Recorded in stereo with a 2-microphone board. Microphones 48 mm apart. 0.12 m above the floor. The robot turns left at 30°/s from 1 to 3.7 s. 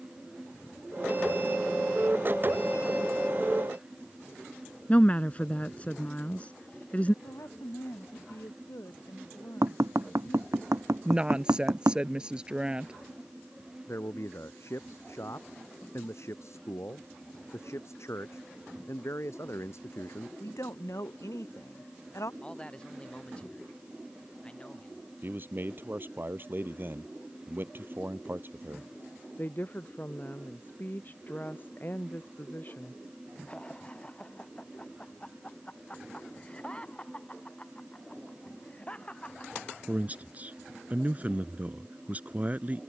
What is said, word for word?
No matter for that, said Miles. It isn't. Nonsense, said Missus Durant. There will be the ship's shop, and the ship's school, the ship's church, and various other institutions. You don't know anything at all. All that is only momentary. I know him. He was maid to our squire's lady then, and went to foreign parts with her. They differed from them in speech, dress, and disposition. For instance, a Newfoundland dog was quietly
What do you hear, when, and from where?
4.9 s a woman speaking: 30° left (ahead or behind)
7.2 s a woman speaking: 80° left
9.6 s tapping: 80° right
11.1 s a woman speaking: 20° right (ahead or behind)
13.9 s a man speaking: 65° left (ahead or behind)
20.4 s a man speaking: 80° left
22.4 s a man speaking: 20° left (ahead or behind)
25.2 s a man speaking: 45° right (ahead or behind)
29.4 s a woman speaking: 40° left (ahead or behind)
33.5 s laughter: 20° left (ahead or behind)
39.9 s a man speaking: 30° right (ahead or behind)